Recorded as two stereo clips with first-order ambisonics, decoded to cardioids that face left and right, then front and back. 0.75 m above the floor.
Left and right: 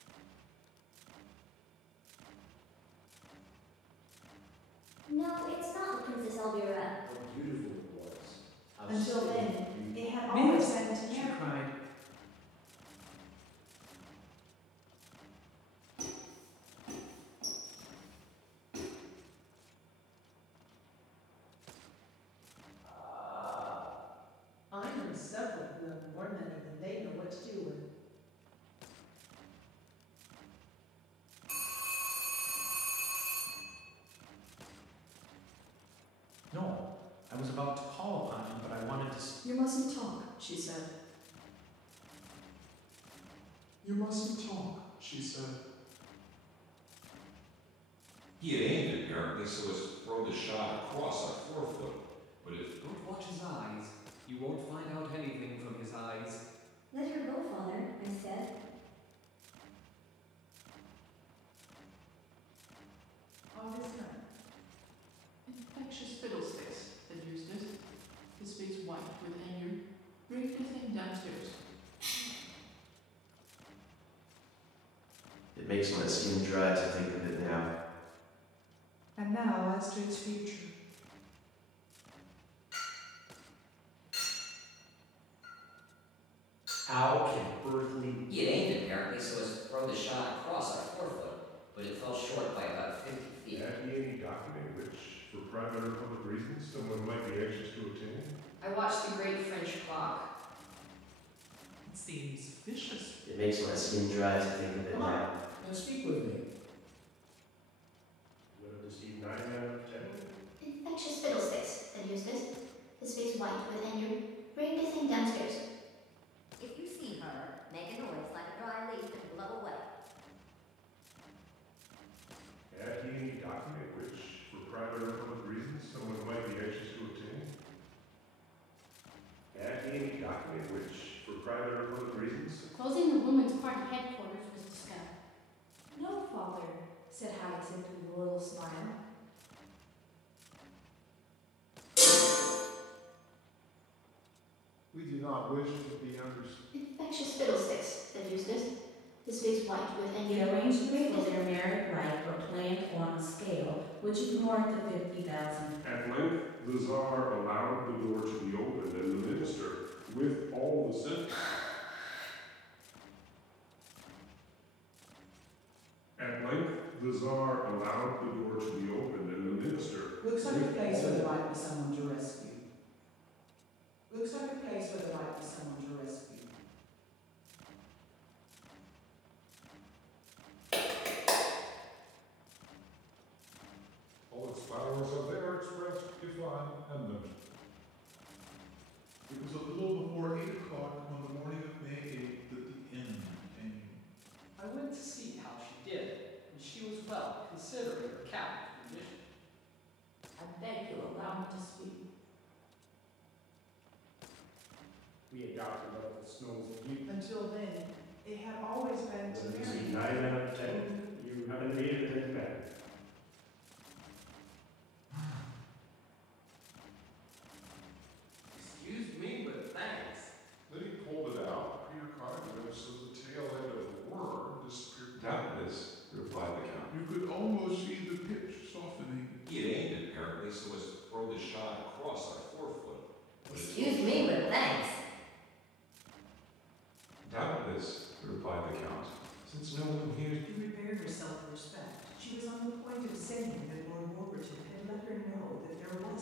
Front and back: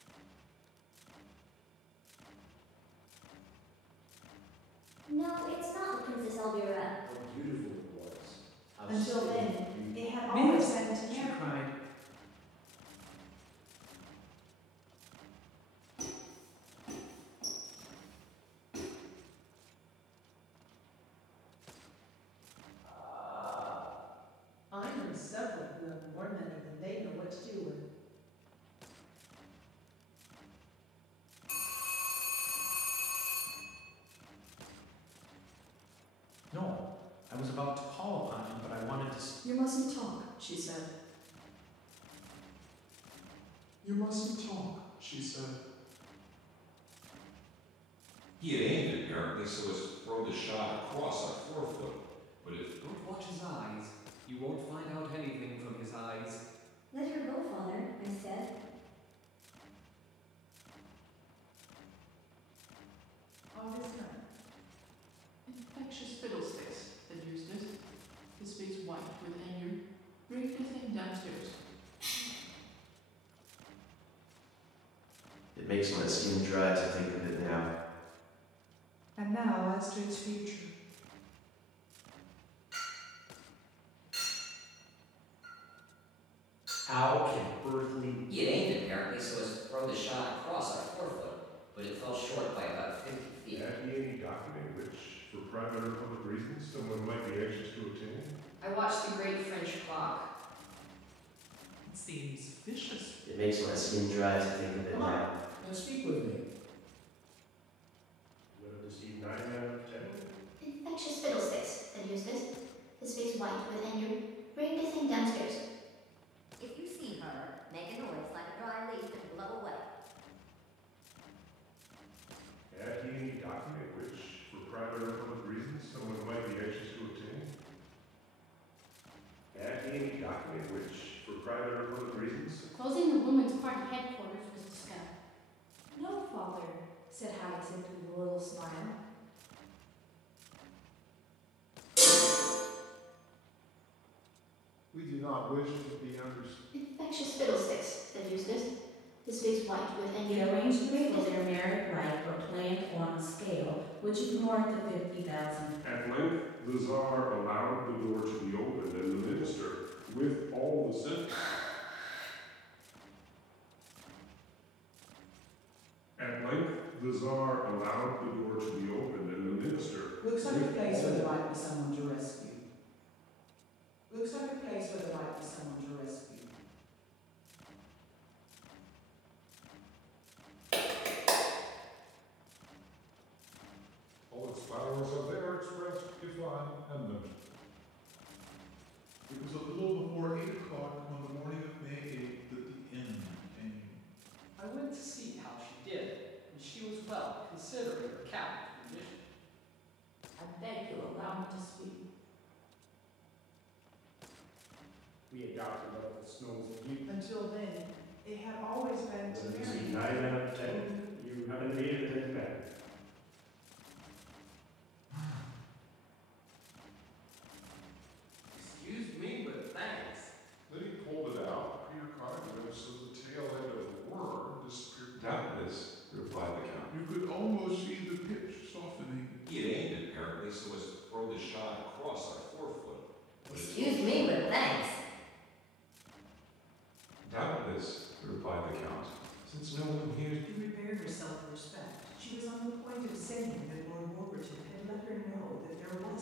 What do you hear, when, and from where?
5.1 s a woman speaking: 85° left, 0.9 m; by 6.9 s 20° right, 1.2 m
7.0 s a man speaking: 165° left, 1.0 m
8.9 s a woman speaking: 60° left, 0.7 m
10.3 s a woman speaking: 45° left, 0.5 m
16.0 s a squeak: 90° right, 1.1 m
22.8 s breathing: 65° left, 1.1 m
24.7 s a woman speaking: 20° left, 1.1 m
31.5 s a phone ringing: 20° right, 0.6 m
36.5 s a man speaking: 55° right, 0.5 m
39.4 s a woman speaking: 130° left, 0.6 m
43.8 s a woman speaking: 35° left, 2.0 m
48.4 s a man speaking: 115° right, 0.9 m
52.8 s a man speaking: 70° left, 0.5 m
56.9 s a woman speaking: 95° right, 0.8 m
63.5 s a woman speaking: 20° right, 1.6 m
65.5 s a woman speaking: 120° right, 0.5 m
72.0 s a cough: 100° right, 0.7 m
75.6 s a man speaking: 25° left, 0.9 m
79.2 s a woman speaking: 50° left, 0.6 m
82.7 s a clink: 85° left, 0.9 m
86.9 s a man speaking: 35° right, 1.0 m
88.3 s a man speaking: 85° left, 1.1 m
93.5 s a man speaking: 175° left, 1.3 m
98.6 s a woman speaking: 30° left, 1.9 m
101.9 s a woman speaking: 20° right, 0.5 m
103.3 s a man speaking: 175° right, 1.0 m
104.9 s a man speaking: 155° left, 1.1 m
108.5 s a man speaking: 55° left, 1.8 m
110.6 s a woman speaking: 80° left, 1.1 m
116.6 s a woman speaking: 135° left, 0.5 m
122.7 s a man speaking: 100° right, 0.8 m
129.5 s a man speaking: 60° right, 1.0 m
132.7 s a woman speaking: 90° left, 0.6 m
135.9 s a woman speaking: 85° right, 1.5 m
142.0 s a chime: 80° left, 0.7 m
144.9 s a man speaking: 145° right, 1.3 m
146.7 s a woman speaking: 60° left, 1.8 m
150.3 s a woman speaking: 5° left, 1.7 m
155.8 s a man speaking: 10° left, 1.4 m
161.3 s breathing: 140° left, 0.9 m
166.2 s a man speaking: 30° left, 1.5 m
170.2 s a woman speaking: 25° right, 0.8 m
174.1 s a woman speaking: 75° right, 1.2 m
180.7 s a clap: straight behind, 0.9 m
184.3 s a man speaking: 90° right, 0.9 m
189.3 s a man speaking: 25° right, 0.9 m
194.6 s a man speaking: 130° left, 0.7 m
200.4 s a woman speaking: 60° left, 1.5 m
205.3 s a man speaking: 135° right, 0.7 m
207.1 s a woman speaking: 40° right, 1.4 m
209.2 s a man speaking: 80° left, 0.7 m
215.1 s a phone buzzing: straight ahead, 1.8 m
218.5 s a woman speaking: 65° right, 1.2 m
220.7 s a man speaking: 5° right, 1.1 m
225.1 s a man speaking: 20° left, 1.9 m
226.9 s a man speaking: 95° left, 0.5 m
229.5 s a man speaking: 10° right, 1.7 m
233.5 s a woman speaking: 50° right, 0.8 m
237.2 s a man speaking: 5° right, 1.7 m
240.5 s a woman speaking: 70° left, 0.8 m